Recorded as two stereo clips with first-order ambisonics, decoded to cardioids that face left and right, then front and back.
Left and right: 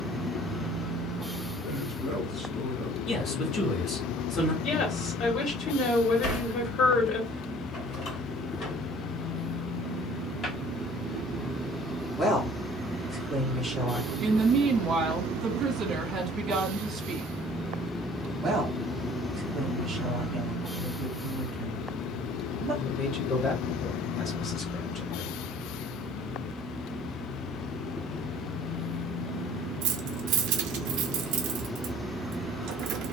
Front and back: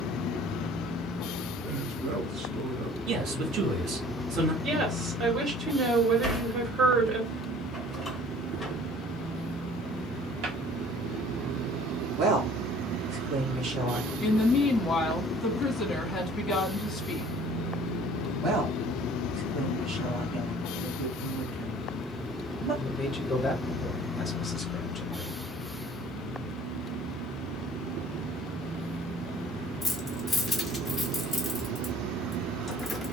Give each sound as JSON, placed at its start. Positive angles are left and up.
{"t": 1.6, "sound": "a man speaking", "azimuth_deg": 130, "distance_m": 1.4}
{"t": 3.1, "sound": "a man speaking", "azimuth_deg": 145, "distance_m": 1.6}
{"t": 4.6, "sound": "a woman speaking", "azimuth_deg": 130, "distance_m": 1.9}
{"t": 6.2, "sound": "a sliding door", "azimuth_deg": 80, "distance_m": 1.5}
{"t": 10.4, "sound": "a cupboard door", "azimuth_deg": 155, "distance_m": 0.9}
{"t": 12.2, "sound": "a woman speaking", "azimuth_deg": 170, "distance_m": 1.3}
{"t": 14.2, "sound": "a woman speaking", "azimuth_deg": -65, "distance_m": 1.4}
{"t": 18.4, "sound": "a woman speaking", "azimuth_deg": -135, "distance_m": 1.4}
{"t": 22.8, "sound": "a man speaking", "azimuth_deg": 65, "distance_m": 1.0}
{"t": 29.8, "sound": "keys jangling", "azimuth_deg": -80, "distance_m": 0.6}